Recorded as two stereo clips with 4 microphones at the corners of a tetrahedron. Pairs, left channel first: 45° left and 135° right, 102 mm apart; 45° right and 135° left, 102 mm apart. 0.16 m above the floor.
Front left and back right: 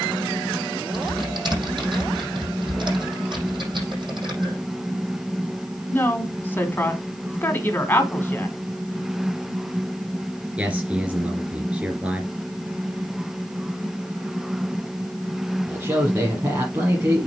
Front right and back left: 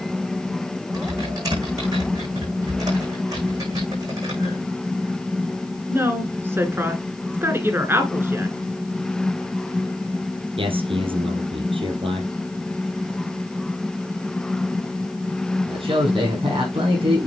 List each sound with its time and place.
0.9 s typing on a keyboard: 175° right, 5.5 m
5.9 s a woman speaking: 95° left, 1.5 m
10.6 s a man speaking: 150° left, 3.5 m
15.7 s a man speaking: 160° left, 4.5 m